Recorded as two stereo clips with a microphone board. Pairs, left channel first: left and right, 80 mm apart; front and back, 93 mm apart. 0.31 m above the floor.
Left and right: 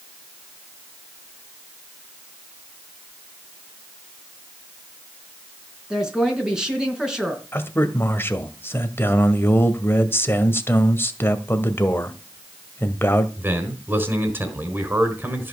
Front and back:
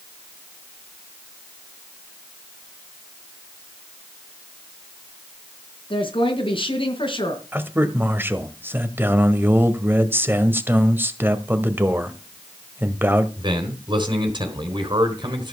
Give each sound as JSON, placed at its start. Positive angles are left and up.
{"t": 5.9, "sound": "a woman speaking", "azimuth_deg": -10, "distance_m": 4.0}
{"t": 7.5, "sound": "a man speaking", "azimuth_deg": 130, "distance_m": 1.6}
{"t": 13.4, "sound": "a man speaking", "azimuth_deg": -150, "distance_m": 3.5}